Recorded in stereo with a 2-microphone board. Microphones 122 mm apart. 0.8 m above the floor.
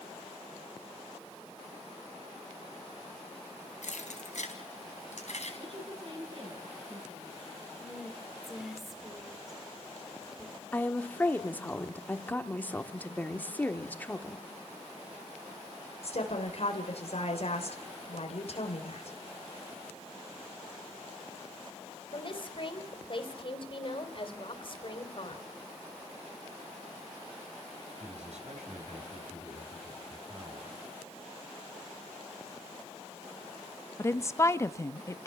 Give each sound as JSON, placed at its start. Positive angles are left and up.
{"t": 3.8, "sound": "keys jangling", "side_deg": 85, "distance_m": 4.5}
{"t": 5.6, "sound": "a woman speaking", "side_deg": -55, "distance_m": 9.0}
{"t": 7.8, "sound": "a woman speaking", "side_deg": 0, "distance_m": 2.5}
{"t": 10.7, "sound": "a woman speaking", "side_deg": 15, "distance_m": 1.5}
{"t": 16.0, "sound": "a woman speaking", "side_deg": 60, "distance_m": 3.5}
{"t": 22.1, "sound": "a woman speaking", "side_deg": 45, "distance_m": 3.0}
{"t": 28.0, "sound": "a man speaking", "side_deg": -70, "distance_m": 6.5}
{"t": 34.0, "sound": "a woman speaking", "side_deg": 25, "distance_m": 0.7}